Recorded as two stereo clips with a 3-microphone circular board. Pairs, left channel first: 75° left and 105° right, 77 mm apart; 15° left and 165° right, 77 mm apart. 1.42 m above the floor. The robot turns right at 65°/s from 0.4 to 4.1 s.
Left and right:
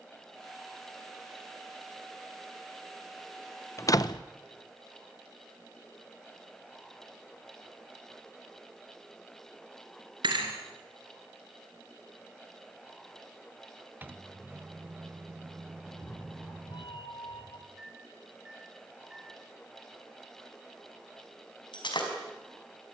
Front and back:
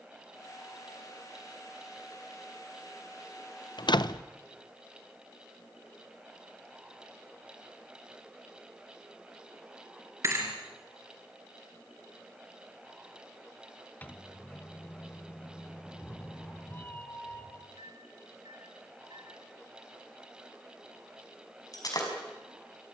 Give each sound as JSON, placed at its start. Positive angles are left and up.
{"t": 3.8, "sound": "a door slam", "azimuth_deg": 25, "distance_m": 0.7}
{"t": 10.2, "sound": "a thud", "azimuth_deg": -115, "distance_m": 4.0}
{"t": 14.0, "sound": "a microwave", "azimuth_deg": -50, "distance_m": 0.7}
{"t": 15.8, "sound": "a cat meowing", "azimuth_deg": 80, "distance_m": 3.0}
{"t": 17.8, "sound": "a microwave", "azimuth_deg": 170, "distance_m": 7.0}
{"t": 21.7, "sound": "breaking glass", "azimuth_deg": 55, "distance_m": 5.0}